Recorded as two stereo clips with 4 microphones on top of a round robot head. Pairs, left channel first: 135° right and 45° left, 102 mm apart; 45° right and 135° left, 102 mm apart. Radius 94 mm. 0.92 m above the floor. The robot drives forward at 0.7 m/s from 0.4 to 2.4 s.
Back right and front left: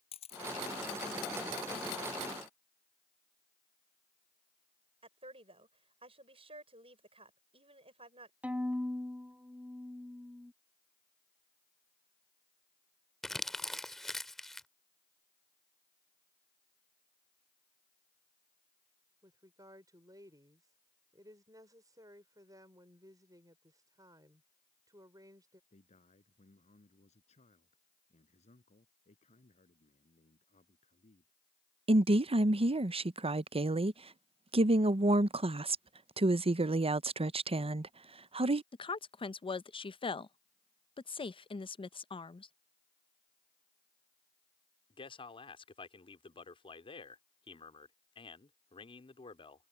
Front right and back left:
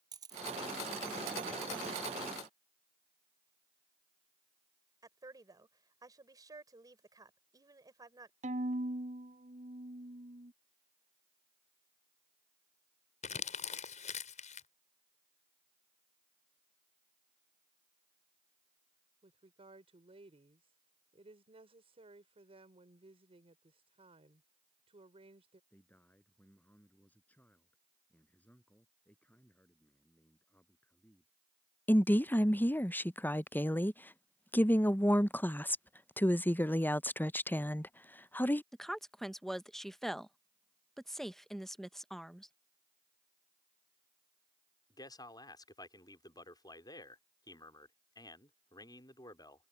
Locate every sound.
0.1 s a camera shutter: 170° right
5.0 s a woman speaking: 80° left
8.4 s a violin: 125° left
13.2 s crumpling: 50° right
19.2 s a woman speaking: 100° left
25.7 s a man speaking: 120° right
31.9 s a woman speaking: 30° left
38.7 s a woman speaking: 130° right
44.9 s a man speaking: 100° right